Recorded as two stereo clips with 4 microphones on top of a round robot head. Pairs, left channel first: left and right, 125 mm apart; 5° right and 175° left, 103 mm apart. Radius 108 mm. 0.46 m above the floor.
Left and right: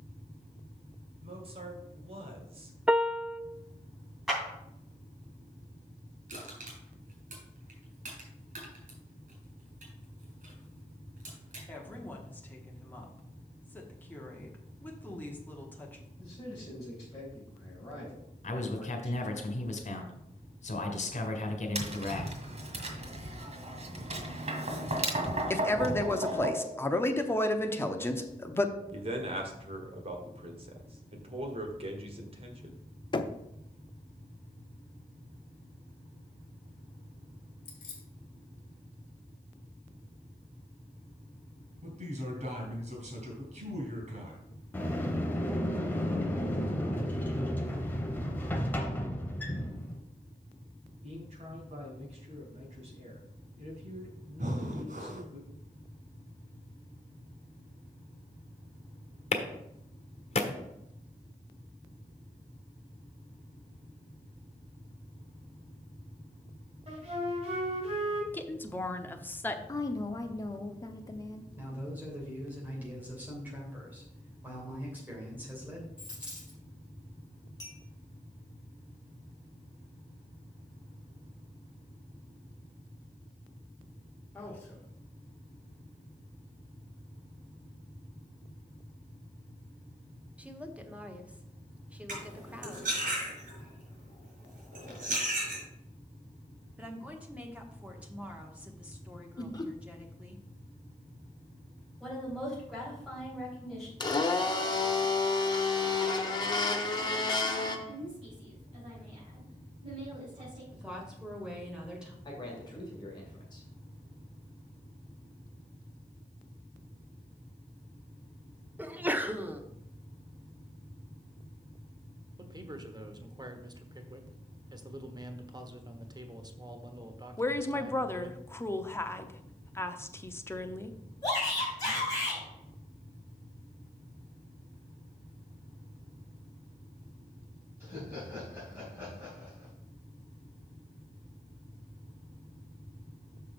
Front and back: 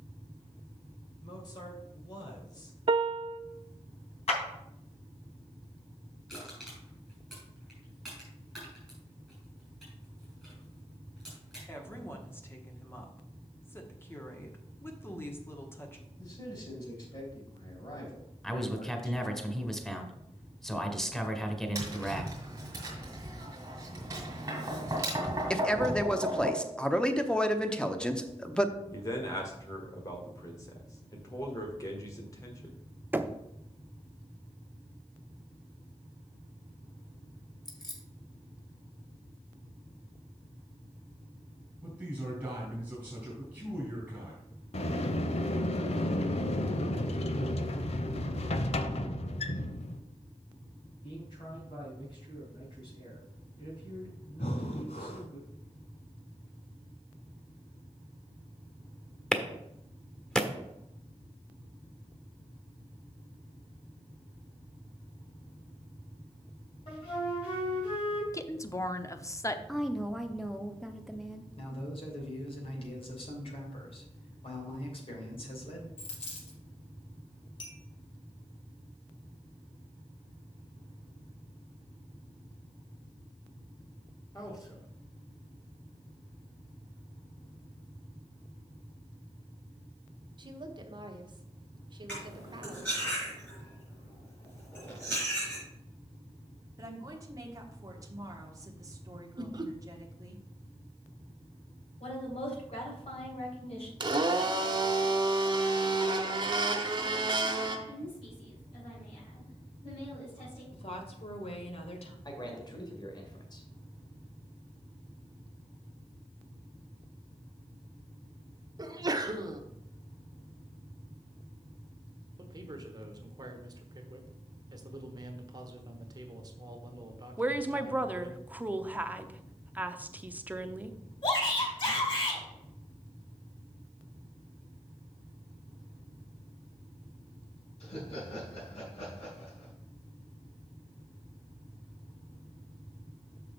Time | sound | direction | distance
1.2 | a man speaking | 55° right | 2 m
2.9 | a piano | 170° right | 0.5 m
4.3 | a clap | straight ahead | 3.5 m
6.3 | crushing | 90° right | 4 m
11.7 | a woman speaking | 30° left | 1.3 m
16.2 | a man speaking | 35° left | 3.5 m
18.4 | a man speaking | 80° left | 1.6 m
21.8 | tapping | 120° right | 2 m
25.5 | a man speaking | 60° left | 0.9 m
28.9 | a man speaking | 60° right | 1.7 m
33.1 | knocking | 110° left | 0.7 m
37.6 | keys jangling | 40° left | 1.6 m
41.8 | a man speaking | 100° right | 3 m
44.7 | a sliding door | 10° left | 0.6 m
51.0 | a man speaking | 55° right | 3.5 m
54.4 | breathing | 50° right | 0.7 m
59.3 | a clap | 75° left | 1.5 m
66.9 | a flute | 45° right | 4 m
68.3 | a woman speaking | 25° left | 0.8 m
69.7 | a woman speaking | 85° left | 0.8 m
71.6 | a man speaking | 15° right | 3 m
76.0 | a dropped coin | 5° right | 3.5 m
77.6 | a clink | 25° left | 2 m
84.3 | a man speaking | 20° left | 1.7 m
90.4 | a woman speaking | 165° right | 1.4 m
92.1 | cutlery clinking | 80° right | 5 m
96.8 | a woman speaking | 165° right | 1.2 m
99.4 | laughter | 140° left | 1.4 m
102.0 | a woman speaking | straight ahead | 3.5 m
104.0 | a blender | 140° left | 1.2 m
107.9 | a woman speaking | 40° right | 4 m
110.7 | a woman speaking | 5° right | 1.7 m
112.2 | a man speaking | 35° left | 1.9 m
118.8 | a sneeze | 160° right | 1.1 m
122.4 | a man speaking | 140° right | 1.2 m
127.4 | a woman speaking | 125° left | 0.8 m
131.2 | a shout | 25° left | 4 m
137.8 | laughter | 15° right | 4 m